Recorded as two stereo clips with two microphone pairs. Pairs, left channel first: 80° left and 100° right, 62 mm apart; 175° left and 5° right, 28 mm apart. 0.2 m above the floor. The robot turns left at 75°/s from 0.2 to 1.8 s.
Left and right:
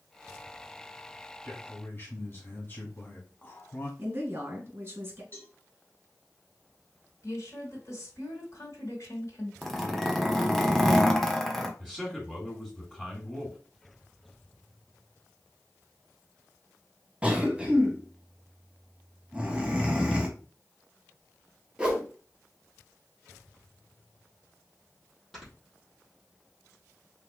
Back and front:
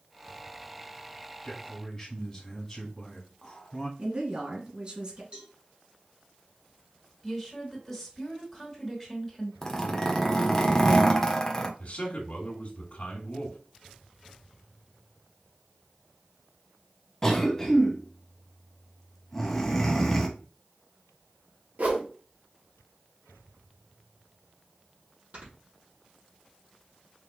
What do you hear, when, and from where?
1.4 s a man speaking: 125° left, 1.1 m; by 3.9 s 100° left, 1.1 m
4.0 s a woman speaking: 50° right, 2.5 m
5.3 s a cowbell: 35° left, 2 m
7.2 s a woman speaking: 90° left, 3 m
9.6 s a zipper: 165° left, 1.0 m
11.8 s a man speaking: 155° left, 1.9 m
17.2 s a cough: 130° right, 1.4 m
21.8 s a whoosh: 25° right, 1.2 m
25.3 s snoring: 10° right, 3 m